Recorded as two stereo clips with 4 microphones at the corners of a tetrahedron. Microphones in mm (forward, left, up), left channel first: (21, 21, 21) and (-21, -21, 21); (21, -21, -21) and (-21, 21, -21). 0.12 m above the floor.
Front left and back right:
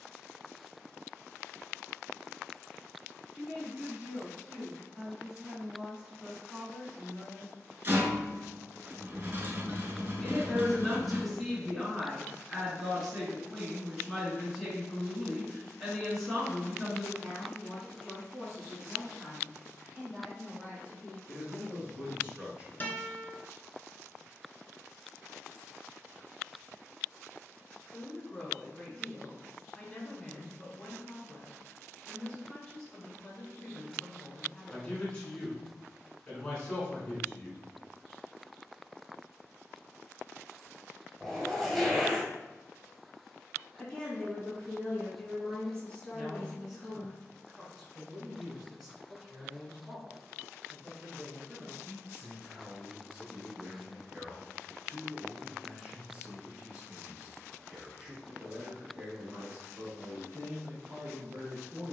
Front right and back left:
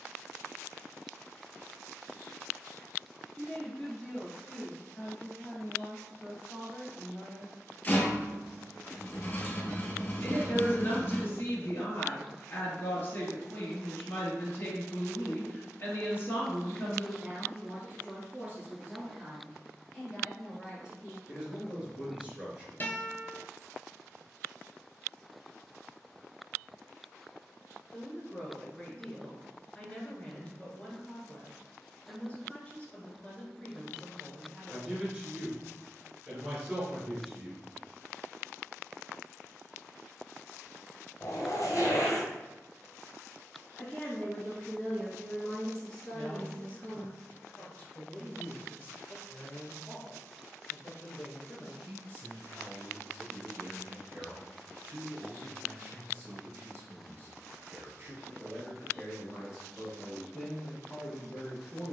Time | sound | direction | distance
3.4 | a woman speaking | 95° right | 1.1 m
7.8 | a rattle | 95° right | 0.7 m
10.2 | a woman speaking | 50° right | 1.9 m
17.2 | a woman speaking | 120° left | 1.2 m
19.9 | a woman speaking | 155° right | 1.6 m
21.3 | a man speaking | 175° right | 1.5 m
22.8 | a guitar | 5° right | 0.8 m
27.9 | a woman speaking | 10° right | 1.1 m
34.7 | a man speaking | 95° left | 1.2 m
41.2 | a zipper | 50° right | 1.0 m
43.8 | a woman speaking | 10° left | 1.5 m
46.1 | a man speaking | 50° right | 1.2 m
51.8 | a man speaking | 160° left | 1.4 m
58.3 | a man speaking | 130° right | 1.7 m
60.3 | a man speaking | 125° right | 1.7 m